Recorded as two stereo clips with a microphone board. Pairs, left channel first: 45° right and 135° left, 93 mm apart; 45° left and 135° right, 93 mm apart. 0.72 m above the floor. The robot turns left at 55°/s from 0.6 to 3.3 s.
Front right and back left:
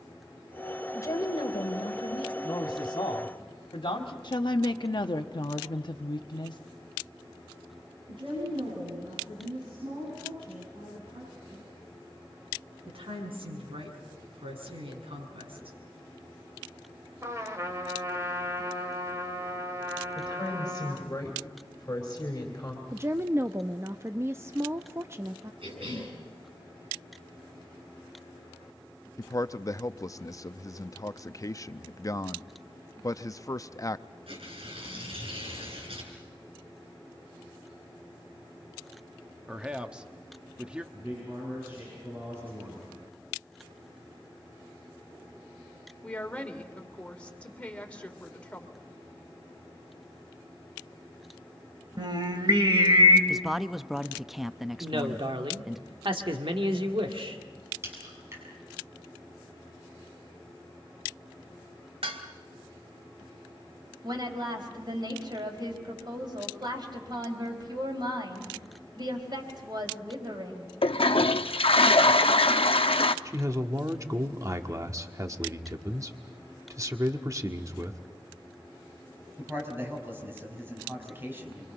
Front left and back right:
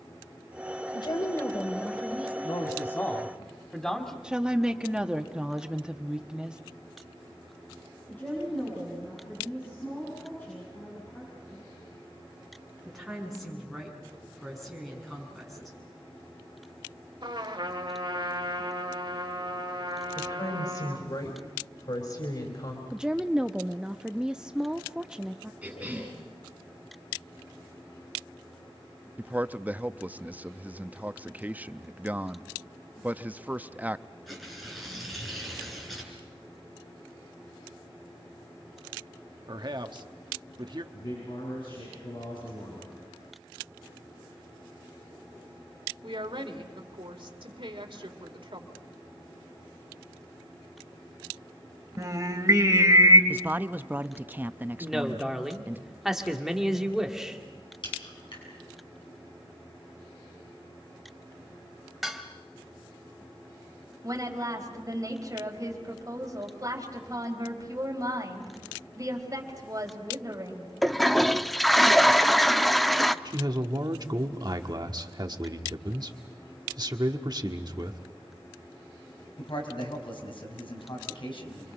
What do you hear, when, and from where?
0.9 s a woman speaking: 15° left, 3.5 m; by 2.3 s 65° right, 3.5 m
2.4 s a man speaking: 10° left, 1.9 m; by 4.1 s 40° right, 1.9 m
4.2 s a woman speaking: 60° right, 0.8 m
8.1 s a woman speaking: 115° left, 7.5 m
12.8 s a woman speaking: 135° left, 7 m
17.2 s a trumpet: 170° right, 2 m
20.1 s a woman speaking: 15° left, 3 m
22.9 s a woman speaking: 150° left, 0.5 m
25.6 s a cough: 145° left, 9 m
29.2 s a man speaking: 70° right, 0.5 m
34.3 s tearing paper: 135° left, 5 m
39.5 s a man speaking: 150° right, 1.2 m
40.9 s a man speaking: 75° left, 7 m
46.0 s a woman speaking: 120° right, 2.5 m
52.0 s singing: 170° left, 1.6 m
53.3 s a man speaking: 140° right, 0.5 m
54.8 s a woman speaking: 140° left, 1.7 m
57.8 s a crack: 75° left, 7.5 m
62.0 s dishes clattering: 135° left, 2 m
64.0 s a woman speaking: 170° left, 4.5 m
70.8 s a toilet flushing: 45° right, 0.6 m
73.2 s a man speaking: 175° right, 1.4 m
79.4 s a man speaking: 70° left, 4.5 m